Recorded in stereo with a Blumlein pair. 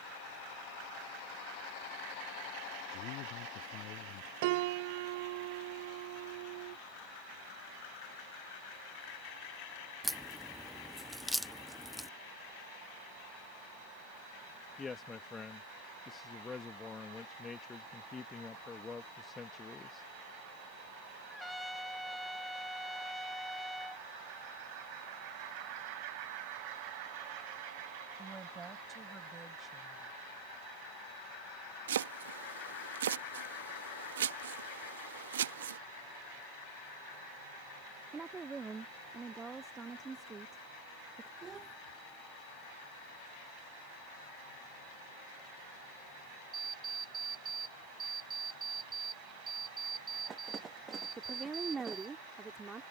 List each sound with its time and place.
2.9 s a man speaking: 40° left
4.4 s a piano: 50° right
10.0 s a crack: straight ahead
14.8 s a man speaking: 20° left
21.3 s a trumpet: straight ahead
28.2 s a woman speaking: 15° right
31.9 s chopping: 65° right
38.1 s a woman speaking: 10° right
41.4 s a child speaking: 15° right
46.5 s an alarm clock: 15° right
51.2 s a woman speaking: 10° right